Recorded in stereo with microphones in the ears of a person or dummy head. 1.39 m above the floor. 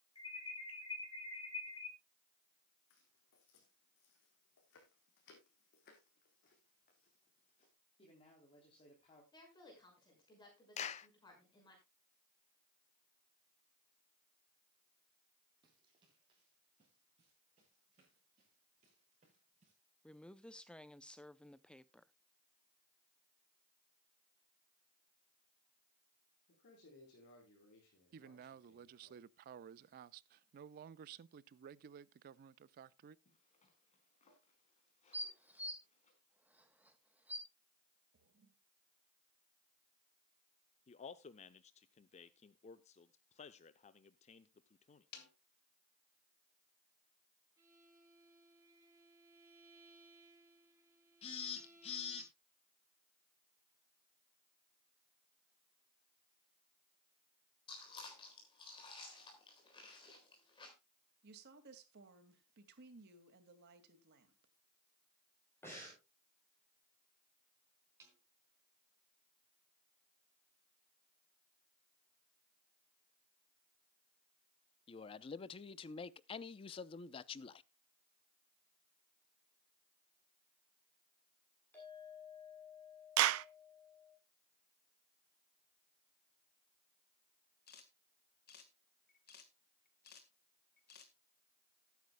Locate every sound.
0.1 s an alarm: 30° left (ahead or behind), 4.5 m
2.9 s footsteps: 65° left (ahead or behind), 4.5 m; by 7.7 s 30° left (ahead or behind), 4 m
8.0 s a man speaking: 30° left (ahead or behind), 3 m
9.3 s a woman speaking: 25° left (ahead or behind), 5.5 m
10.8 s a clap: 35° left (ahead or behind), 0.6 m
15.6 s running footsteps: 25° right (ahead or behind), 3.5 m; by 19.7 s 40° right (ahead or behind), 7 m
20.0 s a woman speaking: 5° left (ahead or behind), 0.6 m
26.5 s a man speaking: 55° left (ahead or behind), 4.5 m
28.1 s a man speaking: 50° right (ahead or behind), 0.5 m
33.2 s a zipper: 40° left (ahead or behind), 4 m
35.1 s dishes clattering: 10° right (ahead or behind), 1.0 m
38.1 s a splash: 55° right (ahead or behind), 2.0 m
40.9 s a man speaking: 35° left (ahead or behind), 0.5 m
45.1 s a snare drum: 50° left (ahead or behind), 2.5 m
47.6 s a violin: 20° right (ahead or behind), 3.5 m
51.2 s a phone buzzing: 35° left (ahead or behind), 1.8 m
57.7 s chewing: 25° left (ahead or behind), 3.5 m
61.2 s a woman speaking: 60° right (ahead or behind), 2 m
65.6 s breathing: 15° left (ahead or behind), 9 m
68.0 s a snare drum: 20° right (ahead or behind), 5 m
74.9 s a man speaking: 30° left (ahead or behind), 0.6 m
81.7 s a clink: 10° left (ahead or behind), 8.5 m
83.2 s a clap: 80° right, 0.5 m
87.7 s a camera shutter: 50° left (ahead or behind), 1.6 m